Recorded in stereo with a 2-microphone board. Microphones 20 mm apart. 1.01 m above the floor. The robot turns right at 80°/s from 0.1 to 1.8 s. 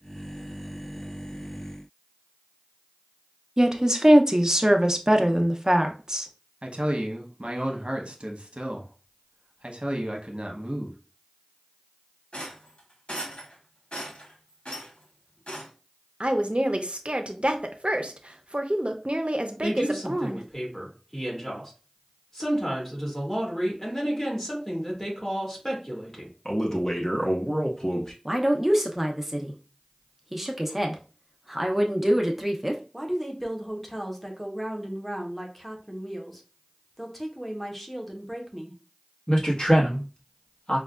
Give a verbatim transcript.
Yet his fancies serve us better than the facts. I tell you, my own heart stood still. I tell you, I could not move. I was nearly scared to death at first, for he looked nearly as big as a pond. They do something with paper, he and Charles. Sometimes it is a lottery, and then again something that they call speculating. A little later, a whirlpool. Why don't you supply the city? He shook his head. I wouldn't do it at three fifty. Why do they build hotels that go round and round like Catherine wheels? They'll take away my shield and break me. Mister Trenham, I,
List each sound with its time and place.
3.6 s a woman speaking: 25° right (ahead or behind), 0.5 m
6.6 s a man speaking: 65° right (ahead or behind), 0.8 m
12.3 s a rattle: 70° left (ahead or behind), 1.2 m
16.2 s a woman speaking: 65° right (ahead or behind), 0.5 m
19.6 s a woman speaking: 25° left (ahead or behind), 1.6 m
26.4 s a man speaking: 30° left (ahead or behind), 0.7 m
28.2 s a woman speaking: 5° right (ahead or behind), 0.6 m
32.9 s a woman speaking: 5° left (ahead or behind), 0.8 m
39.3 s a man speaking: 45° left (ahead or behind), 1.1 m